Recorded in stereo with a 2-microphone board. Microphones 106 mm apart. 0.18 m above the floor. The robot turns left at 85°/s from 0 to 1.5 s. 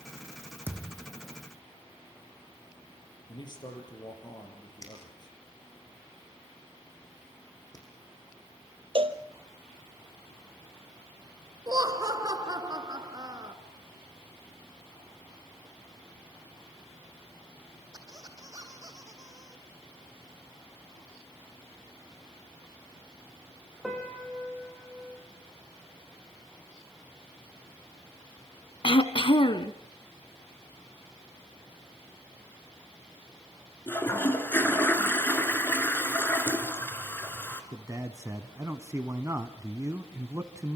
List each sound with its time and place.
0.7 s a thud: 160° right, 3 m; by 1.1 s 160° left, 3 m
3.3 s a man speaking: 40° left (ahead or behind), 5.5 m
4.8 s a finger snap: 35° left (ahead or behind), 7 m
8.9 s a cowbell: 55° right (ahead or behind), 1.4 m
11.7 s laughter: 35° right (ahead or behind), 1.9 m
17.9 s a squeak: 30° right (ahead or behind), 4 m
23.8 s a piano: centre (ahead or behind), 6.5 m
28.8 s throat clearing: 50° left (ahead or behind), 1.1 m
33.9 s a toilet flushing: 20° left (ahead or behind), 2.5 m
37.7 s a man speaking: 30° right (ahead or behind), 1.3 m